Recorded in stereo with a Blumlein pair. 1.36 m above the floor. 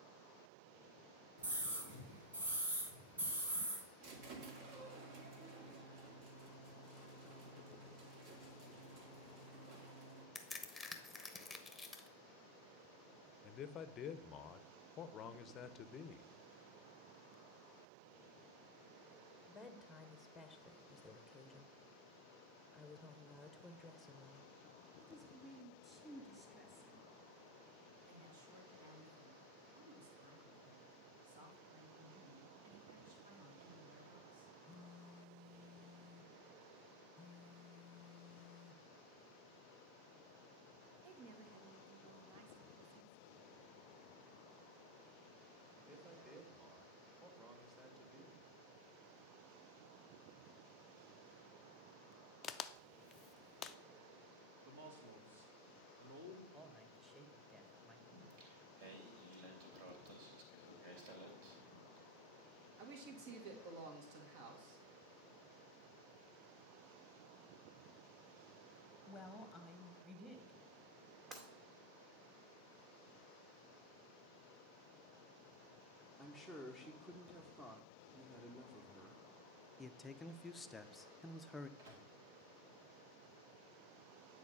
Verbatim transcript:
And if I did, Maud, what wrong is that to be? Bedtime especially was the occasion. I was not allowed to undress alone. It was really too distressing. And a short bed, almost perfect, soft bed, and a fresh found anywhere else. I've never had anything really nice for Christmas. If I did, Maud, what wrong is that to be? The muscles. Roll. All night to shake death my own. Hej, gillar inte att prata så ska jag hugga istället. I wish you'd see if it belongs to the house. Well, I, I did. I'm sure she couldn't have thought we had enough of her. He had taken a few steps and was hurried.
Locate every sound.
1.4 s a scream: 70° right, 3.5 m
4.0 s a squeak: 45° right, 1.9 m
10.3 s a crack: 10° left, 1.1 m
13.4 s a man speaking: 30° left, 0.8 m
19.5 s a woman speaking: 10° left, 1.0 m
25.0 s a woman speaking: 10° right, 2.5 m
28.1 s a woman speaking: 65° right, 3 m
34.7 s a phone buzzing: 20° left, 0.5 m
41.0 s a woman speaking: 45° right, 1.3 m
45.8 s a man speaking: 25° right, 2 m
52.4 s a crack: 25° left, 0.6 m
54.6 s a man speaking: 65° right, 2.5 m
56.5 s a man speaking: 10° right, 1.7 m
58.1 s singing: 50° right, 2.5 m
62.8 s a man speaking: 50° right, 2 m
69.1 s a woman speaking: 5° left, 1.2 m
71.3 s breaking glass: 25° right, 2.5 m
76.2 s a man speaking: 10° right, 1.1 m
79.8 s a man speaking: 10° left, 0.6 m
81.8 s a microwave: 65° right, 2.5 m